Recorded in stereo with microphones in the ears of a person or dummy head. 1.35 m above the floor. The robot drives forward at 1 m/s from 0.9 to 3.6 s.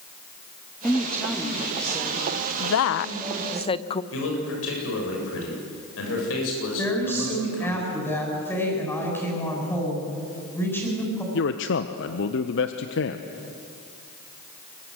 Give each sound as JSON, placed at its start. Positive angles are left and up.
{"t": 0.8, "sound": "a woman speaking", "side_deg": 5, "distance_m": 2.0}
{"t": 2.6, "sound": "a woman speaking", "side_deg": 65, "distance_m": 0.5}
{"t": 4.1, "sound": "a man speaking", "side_deg": 75, "distance_m": 7.0}
{"t": 6.8, "sound": "a woman speaking", "side_deg": 15, "distance_m": 7.5}
{"t": 11.3, "sound": "a man speaking", "side_deg": 70, "distance_m": 1.0}